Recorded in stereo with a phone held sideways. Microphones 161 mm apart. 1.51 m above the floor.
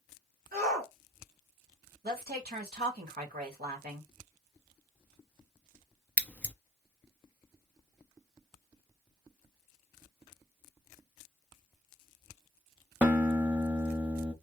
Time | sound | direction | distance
0.5 | a shout | 80° right | 2.5 m
2.0 | a woman speaking | 75° right (ahead or behind) | 2 m
6.2 | scissors | 10° left (ahead or behind) | 0.5 m
13.0 | a guitar | 10° right (ahead or behind) | 1.1 m